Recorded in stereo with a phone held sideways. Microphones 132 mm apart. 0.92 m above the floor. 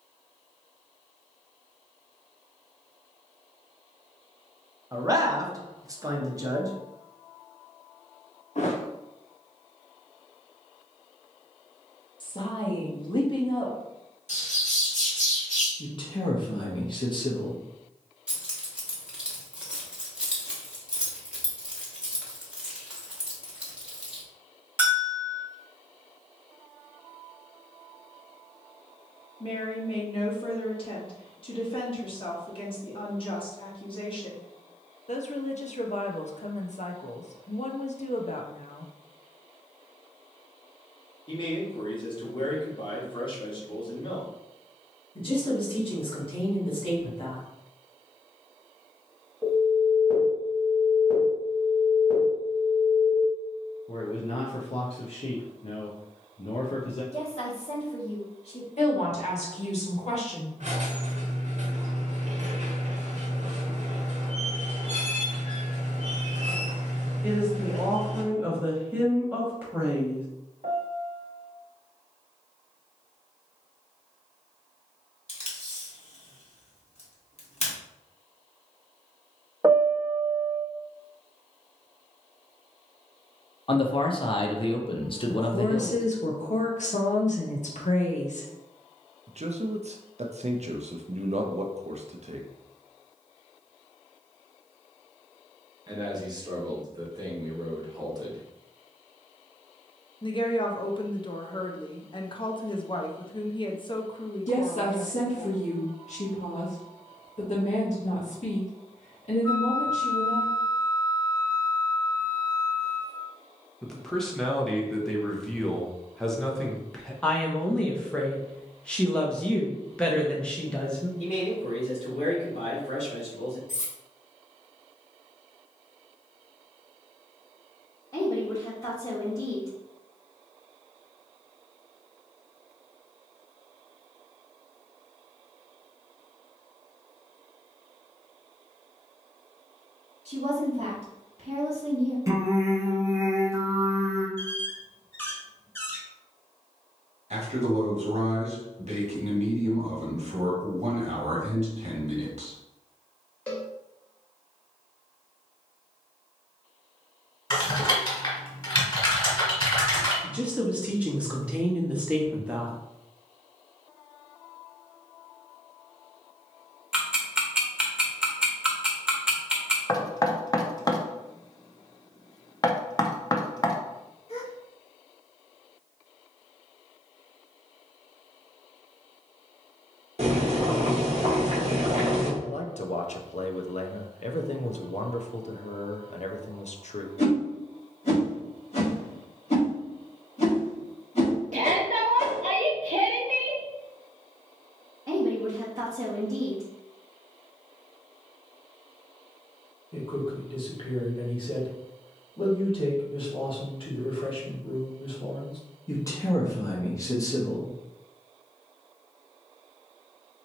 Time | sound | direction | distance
4.9 | a man speaking | 25° right (ahead or behind) | 0.8 m
8.6 | a thud | 60° left (ahead or behind) | 0.7 m
12.2 | a woman speaking | 35° left (ahead or behind) | 1.0 m
14.3 | a bird | 65° left (ahead or behind) | 1.2 m
15.8 | a man speaking | 40° left (ahead or behind) | 1.1 m
18.3 | keys jangling | 10° right (ahead or behind) | 1.1 m
24.8 | a bell | 15° right (ahead or behind) | 1.0 m
29.4 | a woman speaking | 40° left (ahead or behind) | 1.3 m
35.1 | a woman speaking | 60° left (ahead or behind) | 0.6 m
41.3 | a man speaking | 35° left (ahead or behind) | 1.3 m
45.1 | a woman speaking | 40° left (ahead or behind) | 1.8 m
49.4 | an alarm | 20° left (ahead or behind) | 1.8 m
53.9 | a man speaking | 50° left (ahead or behind) | 0.6 m
57.1 | a woman speaking | 55° left (ahead or behind) | 1.5 m
58.8 | a woman speaking | 60° left (ahead or behind) | 1.8 m
60.6 | a squeak | 60° right (ahead or behind) | 0.9 m
67.2 | a woman speaking | 15° right (ahead or behind) | 1.0 m
70.6 | a piano | 65° right (ahead or behind) | 0.6 m
75.3 | tape being pulled | 55° left (ahead or behind) | 1.3 m
79.6 | a piano | 20° right (ahead or behind) | 0.6 m
83.7 | a man speaking | 40° left (ahead or behind) | 0.6 m
85.3 | a woman speaking | 65° left (ahead or behind) | 0.6 m
89.3 | a man speaking | 55° right (ahead or behind) | 0.5 m
95.9 | a man speaking | 30° right (ahead or behind) | 1.1 m
100.2 | a woman speaking | 40° left (ahead or behind) | 0.6 m
104.5 | a woman speaking | 60° left (ahead or behind) | 1.0 m
109.5 | a flute | 5° right (ahead or behind) | 0.9 m
113.8 | a man speaking | 5° left (ahead or behind) | 0.8 m
117.2 | a woman speaking | 10° left (ahead or behind) | 0.7 m
121.2 | a man speaking | 60° left (ahead or behind) | 1.7 m
123.7 | cutlery clinking | 70° left (ahead or behind) | 1.9 m
128.1 | a woman speaking | 25° left (ahead or behind) | 1.2 m
140.2 | a woman speaking | 60° right (ahead or behind) | 1.3 m
142.3 | singing | 25° right (ahead or behind) | 0.9 m
144.4 | a squeak | 15° left (ahead or behind) | 0.9 m
147.3 | a man speaking | 60° right (ahead or behind) | 1.3 m
153.5 | a cowbell | 10° left (ahead or behind) | 1.3 m
157.5 | typing on a keyboard | 30° left (ahead or behind) | 1.8 m
160.2 | a woman speaking | 10° right (ahead or behind) | 1.0 m
166.9 | ticking | 5° right (ahead or behind) | 0.9 m
169.9 | knocking | 30° left (ahead or behind) | 0.5 m
174.3 | a gasp | 50° left (ahead or behind) | 1.0 m
180.2 | boiling | 55° right (ahead or behind) | 1.1 m
182.4 | a man speaking | 60° left (ahead or behind) | 0.5 m
187.2 | a whoosh | 55° left (ahead or behind) | 1.6 m
191.5 | a shout | 65° right (ahead or behind) | 0.8 m
195.1 | a woman speaking | 25° right (ahead or behind) | 0.9 m
199.9 | a man speaking | 40° left (ahead or behind) | 1.4 m
205.9 | a man speaking | 25° left (ahead or behind) | 1.1 m